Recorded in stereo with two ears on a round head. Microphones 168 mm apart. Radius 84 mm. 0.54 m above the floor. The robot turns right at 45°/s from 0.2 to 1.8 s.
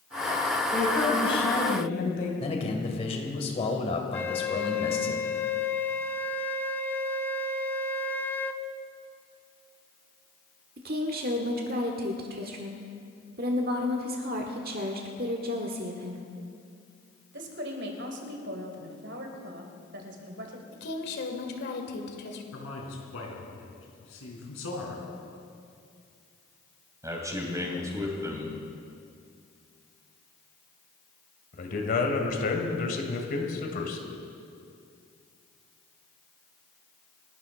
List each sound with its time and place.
0.7 s a woman speaking: straight ahead, 3 m; by 2.3 s 50° left, 3 m
2.4 s a man speaking: 35° left (ahead or behind), 2.5 m
4.1 s a flute: 10° left (ahead or behind), 0.7 m
10.8 s a woman speaking: 55° right (ahead or behind), 1.4 m
17.3 s a woman speaking: 65° right (ahead or behind), 2.5 m
20.7 s a woman speaking: 60° left (ahead or behind), 2.5 m
22.5 s a man speaking: 85° left, 4.5 m
27.0 s a man speaking: 15° right (ahead or behind), 3 m
31.5 s a man speaking: 50° left (ahead or behind), 2.5 m